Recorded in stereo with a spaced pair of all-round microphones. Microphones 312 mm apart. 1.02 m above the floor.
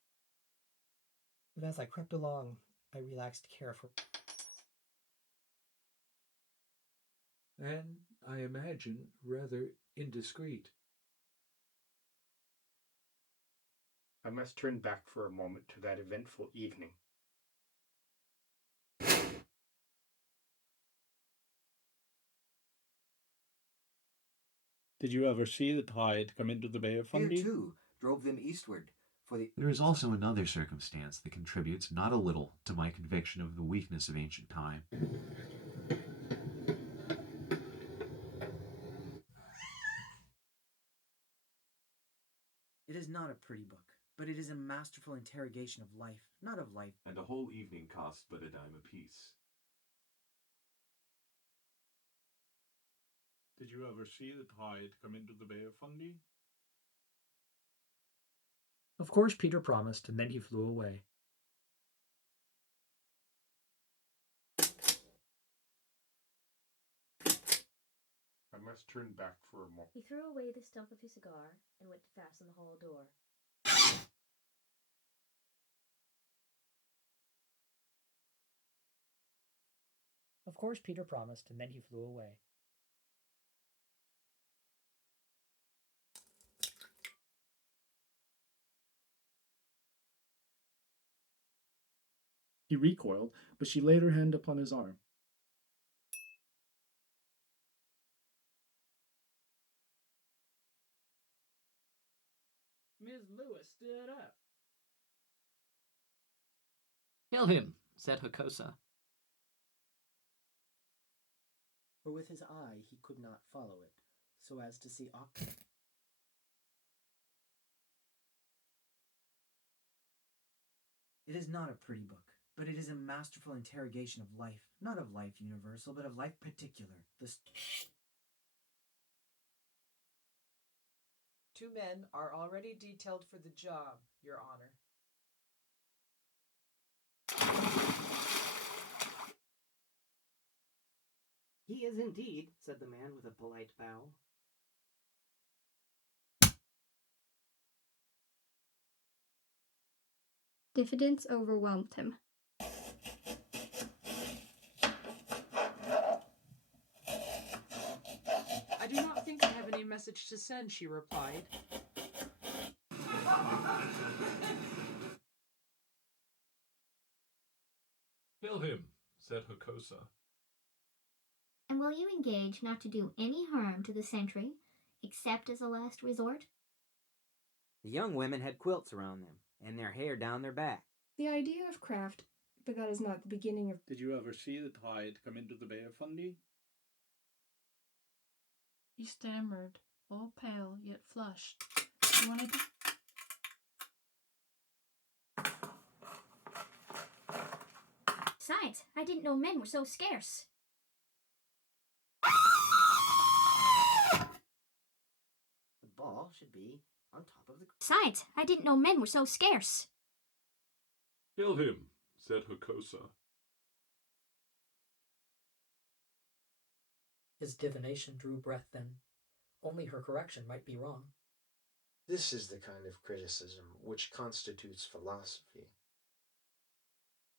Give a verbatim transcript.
But as I crept along, I relaxed carefully. And, I imagine, rather indiscreet. I must turn back for a moment to that eventful evening. Did you ever see the tide come into the Bay of Fundy? Here, too, drove them eastward. For the... There is also another circumstance that contributes not a little to my conviction of the weakness of ancient time. It is not a pretty book, but it is a masterful interrogation of life, not of life. And a whole evening cost but a dime apiece. Did you ever see the tide come into the Bay of Fundy? Of course Peter promised, and then he flew away. I must turn back for a moment. He threw away the stump of his cigar and went to fasten the hall door. Of course Peter promised, and then he flew away. He recoiled, but she laid her hand upon his arm. Miss Lewis stood up. Kill him, said Hokosa. For with his eye he could not follow it, so as to see Octa. It is not a pretty book, but it is a masterful interrogation of life, not of life universal, but of life particular. The st- Two men are already detailed for the job, Your Honor. He is indeed, said the man with a polite bow. Diffidence overwhelmed him. I do not think I have any message to send, she replied. Kill him, said Hokosa. And will you engage not to do any harm to the sentry, except as a last resort? The young women had quilts around them, and their hair down their back. The idea of craft, but that is not the beginning of... Did you ever see the tide come into the Bay of Fundy? He stammered, all pale yet flushed. He wanted to... Besides, I didn't know men were so scarce. The ball should be on top of the... Besides, I didn't know men were so scarce. Kill him, said Hokosa. His divination drew breath then. Only her correction might be wrong. This is the kind of criticism which constitutes philosophy.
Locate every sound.
1.6 s a man speaking: 20° left (ahead or behind), 1.0 m
4.0 s a dropped coin: 70° left (ahead or behind), 1.3 m
7.6 s a man speaking: 15° right (ahead or behind), 1.3 m
14.2 s a man speaking: 70° left (ahead or behind), 1.9 m
19.0 s a whoosh: 30° right (ahead or behind), 0.6 m
25.0 s a man speaking: 25° left (ahead or behind), 0.5 m
27.1 s a man speaking: 70° left (ahead or behind), 2 m
29.6 s a man speaking: 55° right (ahead or behind), 1.4 m
34.9 s running footsteps: 40° left (ahead or behind), 1.7 m; by 39.2 s 30° left (ahead or behind), 1.9 m
39.3 s a cat meowing: 40° left (ahead or behind), 1.2 m
42.9 s a man speaking: 40° left (ahead or behind), 0.8 m
47.0 s a man speaking: 80° left, 1.8 m
53.6 s a man speaking: 60° left (ahead or behind), 1.5 m
59.0 s a man speaking: 50° left (ahead or behind), 0.7 m
64.6 s a camera shutter: 5° left (ahead or behind), 1.5 m
68.5 s a man speaking: 15° left (ahead or behind), 2 m
70.0 s a woman speaking: 40° left (ahead or behind), 1.5 m
73.7 s a zipper: 35° left (ahead or behind), 1.6 m
80.5 s a man speaking: 25° right (ahead or behind), 0.7 m
86.2 s a crack: centre (ahead or behind), 1.1 m
92.7 s a man speaking: 45° right (ahead or behind), 0.7 m
96.1 s a bell: centre (ahead or behind), 1.1 m
103.0 s a woman speaking: 35° left (ahead or behind), 1.5 m
107.3 s a man speaking: 70° right (ahead or behind), 0.7 m
112.0 s a man speaking: 35° left (ahead or behind), 1.4 m
115.3 s tearing paper: 30° right (ahead or behind), 0.6 m
121.3 s a man speaking: 45° left (ahead or behind), 1.6 m
127.5 s cutlery clinking: 75° left (ahead or behind), 1.5 m
131.6 s a woman speaking: 60° left (ahead or behind), 2.5 m
137.3 s a splash: 70° left (ahead or behind), 0.5 m
141.7 s a man speaking: 65° left (ahead or behind), 2.0 m
146.4 s hammering: 35° left (ahead or behind), 1.1 m
150.8 s a woman speaking: 45° left (ahead or behind), 0.6 m
152.6 s chopping: 20° left (ahead or behind), 1.0 m
158.8 s a woman speaking: 30° left (ahead or behind), 1.0 m
161.1 s chopping: 5° right (ahead or behind), 0.9 m
162.9 s laughter: 60° right (ahead or behind), 0.5 m
168.4 s a man speaking: 65° left (ahead or behind), 2.5 m
171.7 s a woman speaking: 60° left (ahead or behind), 1.5 m
177.8 s a man speaking: 10° left (ahead or behind), 0.6 m
181.2 s a woman speaking: 25° left (ahead or behind), 1.4 m
183.9 s a man speaking: 30° right (ahead or behind), 1.0 m
189.0 s a woman speaking: 50° left (ahead or behind), 0.8 m
191.6 s crushing: 70° left (ahead or behind), 1.5 m
195.4 s scissors: 5° right (ahead or behind), 0.6 m
198.4 s a woman speaking: 30° left (ahead or behind), 1.7 m
202.2 s a scream: 55° left (ahead or behind), 1.5 m
205.8 s a man speaking: 75° left (ahead or behind), 1.6 m
207.8 s a woman speaking: 60° left (ahead or behind), 0.6 m
211.4 s a man speaking: 40° right (ahead or behind), 1.1 m
217.4 s a man speaking: 65° left (ahead or behind), 2.5 m
222.1 s a man speaking: 15° left (ahead or behind), 2 m